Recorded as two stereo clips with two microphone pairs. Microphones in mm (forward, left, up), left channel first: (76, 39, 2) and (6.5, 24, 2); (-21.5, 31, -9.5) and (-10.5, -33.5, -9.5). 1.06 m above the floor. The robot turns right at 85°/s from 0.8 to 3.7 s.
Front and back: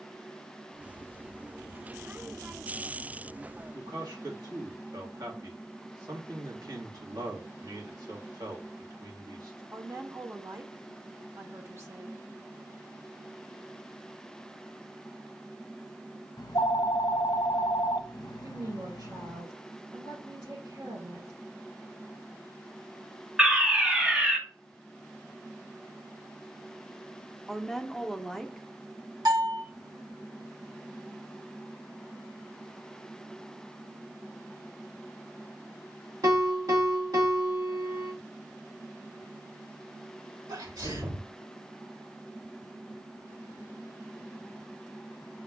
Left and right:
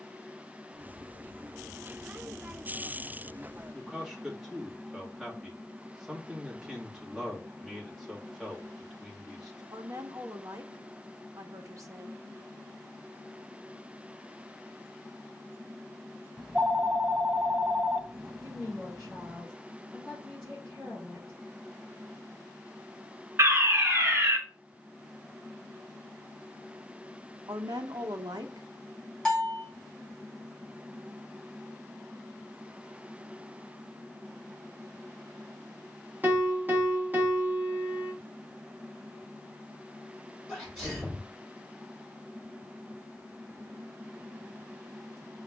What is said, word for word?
Lukashka too felt happy. Something akin to love made itself felt between these two. Are men all alike? I heard her say. You mean you're a child, and let me take care of it. Are men all alike?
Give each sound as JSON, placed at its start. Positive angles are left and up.
{"t": 3.7, "sound": "a man speaking", "azimuth_deg": -165, "distance_m": 1.6}
{"t": 9.7, "sound": "a woman speaking", "azimuth_deg": -115, "distance_m": 0.9}
{"t": 16.4, "sound": "a phone ringing", "azimuth_deg": 0, "distance_m": 0.6}
{"t": 18.4, "sound": "a woman speaking", "azimuth_deg": -175, "distance_m": 3.5}
{"t": 23.4, "sound": "a fire alarm", "azimuth_deg": -100, "distance_m": 1.4}
{"t": 27.5, "sound": "a woman speaking", "azimuth_deg": -70, "distance_m": 0.6}
{"t": 29.2, "sound": "a bell", "azimuth_deg": 180, "distance_m": 2.5}
{"t": 36.2, "sound": "a piano", "azimuth_deg": -140, "distance_m": 1.1}
{"t": 40.5, "sound": "a sneeze", "azimuth_deg": -165, "distance_m": 3.5}